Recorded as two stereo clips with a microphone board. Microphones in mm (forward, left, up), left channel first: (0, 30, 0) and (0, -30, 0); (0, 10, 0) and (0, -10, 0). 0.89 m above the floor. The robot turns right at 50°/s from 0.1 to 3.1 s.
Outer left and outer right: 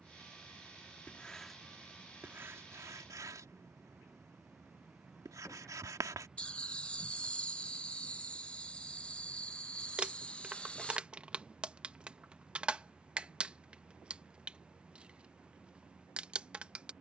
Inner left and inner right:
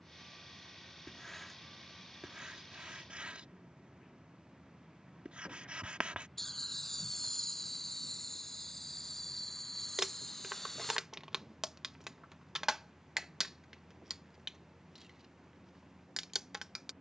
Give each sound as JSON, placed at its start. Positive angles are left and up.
{"t": 1.1, "sound": "writing", "side_deg": 20}
{"t": 6.4, "sound": "laughter", "side_deg": 20}
{"t": 10.0, "sound": "crumpling", "side_deg": -20}